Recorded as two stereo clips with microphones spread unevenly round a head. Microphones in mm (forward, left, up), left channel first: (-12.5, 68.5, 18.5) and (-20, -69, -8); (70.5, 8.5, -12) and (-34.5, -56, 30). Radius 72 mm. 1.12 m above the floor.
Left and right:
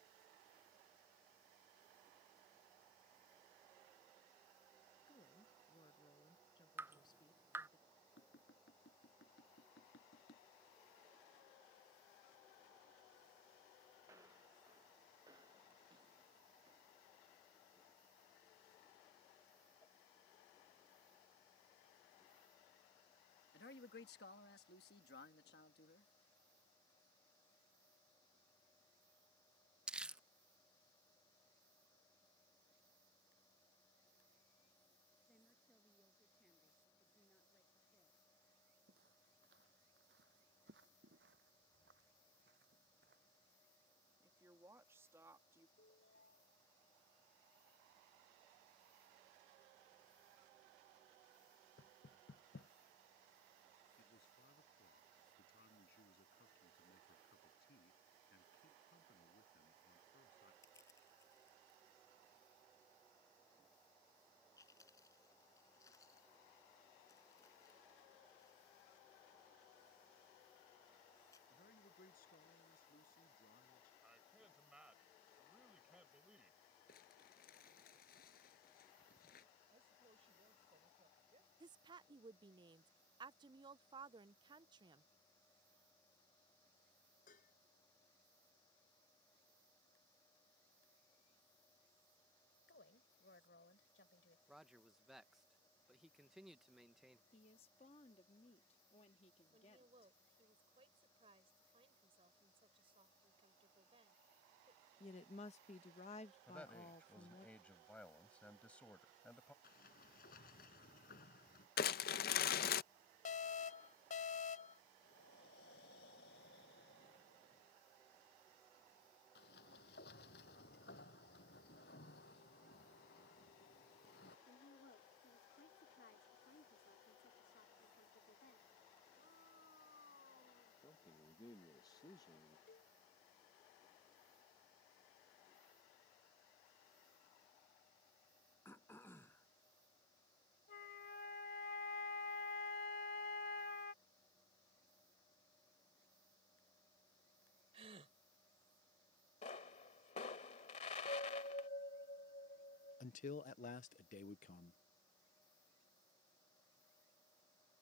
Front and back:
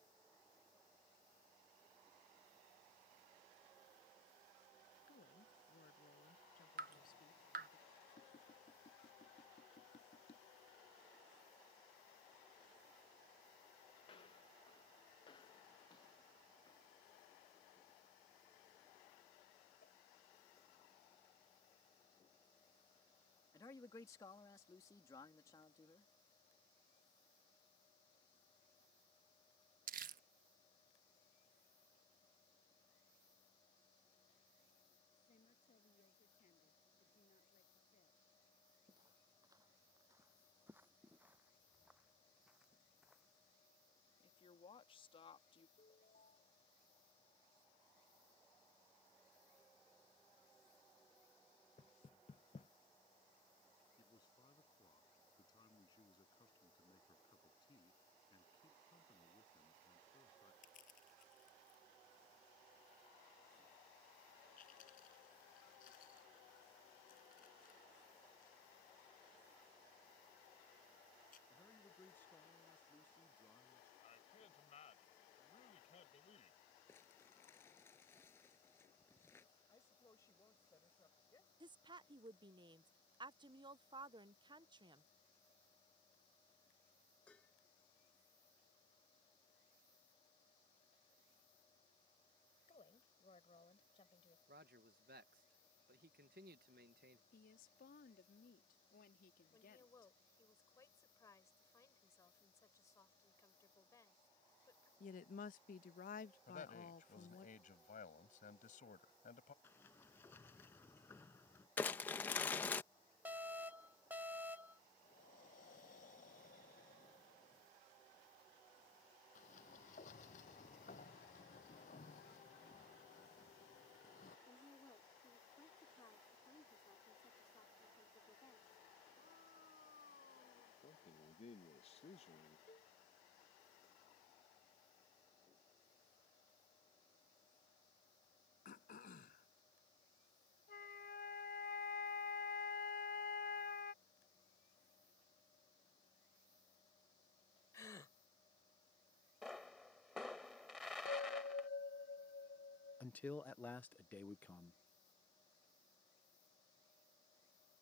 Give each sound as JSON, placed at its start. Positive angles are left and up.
{"t": 5.1, "sound": "a woman speaking", "azimuth_deg": 25}
{"t": 6.8, "sound": "dripping", "azimuth_deg": -155}
{"t": 8.2, "sound": "tapping", "azimuth_deg": 80}
{"t": 14.0, "sound": "footsteps", "azimuth_deg": -20}
{"t": 19.8, "sound": "a whoosh", "azimuth_deg": 15}
{"t": 23.5, "sound": "a man speaking", "azimuth_deg": 95}
{"t": 29.9, "sound": "crumpling", "azimuth_deg": 180}
{"t": 35.1, "sound": "a woman speaking", "azimuth_deg": 0}
{"t": 38.9, "sound": "footsteps", "azimuth_deg": -105}
{"t": 44.2, "sound": "a woman speaking", "azimuth_deg": -20}
{"t": 45.8, "sound": "a ringtone", "azimuth_deg": 70}
{"t": 51.8, "sound": "knocking", "azimuth_deg": 80}
{"t": 54.0, "sound": "a man speaking", "azimuth_deg": 95}
{"t": 60.6, "sound": "crushing", "azimuth_deg": 15}
{"t": 64.6, "sound": "chewing", "azimuth_deg": 20}
{"t": 71.5, "sound": "a man speaking", "azimuth_deg": 110}
{"t": 74.0, "sound": "a man speaking", "azimuth_deg": -5}
{"t": 76.9, "sound": "crumpling", "azimuth_deg": 105}
{"t": 79.7, "sound": "a woman speaking", "azimuth_deg": -40}
{"t": 81.6, "sound": "a woman speaking", "azimuth_deg": -90}
{"t": 87.3, "sound": "dishes clattering", "azimuth_deg": 115}
{"t": 92.7, "sound": "a woman speaking", "azimuth_deg": 90}
{"t": 94.5, "sound": "a man speaking", "azimuth_deg": -175}
{"t": 97.3, "sound": "a woman speaking", "azimuth_deg": 35}
{"t": 99.5, "sound": "a woman speaking", "azimuth_deg": -35}
{"t": 105.0, "sound": "a woman speaking", "azimuth_deg": 35}
{"t": 106.5, "sound": "a man speaking", "azimuth_deg": 5}
{"t": 109.6, "sound": "a sliding door", "azimuth_deg": 110}
{"t": 111.8, "sound": "crumpling", "azimuth_deg": 110}
{"t": 113.2, "sound": "an alarm", "azimuth_deg": 125}
{"t": 115.0, "sound": "breathing", "azimuth_deg": 65}
{"t": 119.3, "sound": "a sliding door", "azimuth_deg": 75}
{"t": 124.5, "sound": "a woman speaking", "azimuth_deg": 105}
{"t": 129.1, "sound": "a shout", "azimuth_deg": 65}
{"t": 130.8, "sound": "a man speaking", "azimuth_deg": 20}
{"t": 132.7, "sound": "a cowbell", "azimuth_deg": 80}
{"t": 138.7, "sound": "throat clearing", "azimuth_deg": 10}
{"t": 140.7, "sound": "a flute", "azimuth_deg": 70}
{"t": 147.7, "sound": "a gasp", "azimuth_deg": -35}
{"t": 149.4, "sound": "a pop", "azimuth_deg": 125}
{"t": 151.1, "sound": "a bell", "azimuth_deg": 50}
{"t": 153.0, "sound": "a man speaking", "azimuth_deg": 80}